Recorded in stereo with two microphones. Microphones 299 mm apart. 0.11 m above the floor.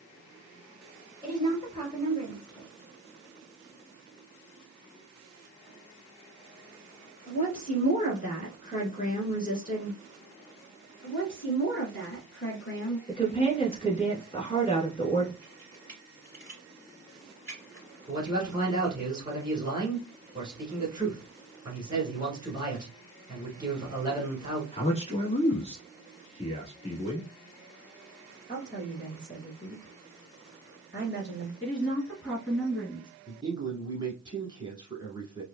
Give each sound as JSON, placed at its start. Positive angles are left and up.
{"t": 1.2, "sound": "a woman speaking", "side_deg": 15, "distance_m": 1.9}
{"t": 7.3, "sound": "a woman speaking", "side_deg": 25, "distance_m": 1.3}
{"t": 11.0, "sound": "a woman speaking", "side_deg": 40, "distance_m": 1.8}
{"t": 13.1, "sound": "a woman speaking", "side_deg": 20, "distance_m": 1.1}
{"t": 15.4, "sound": "a camera shutter", "side_deg": 40, "distance_m": 2.0}
{"t": 18.1, "sound": "a man speaking", "side_deg": -15, "distance_m": 1.3}
{"t": 24.7, "sound": "a man speaking", "side_deg": 20, "distance_m": 1.4}
{"t": 28.5, "sound": "a woman speaking", "side_deg": 35, "distance_m": 1.6}
{"t": 31.6, "sound": "a woman speaking", "side_deg": 0, "distance_m": 1.3}
{"t": 33.3, "sound": "a man speaking", "side_deg": -15, "distance_m": 1.3}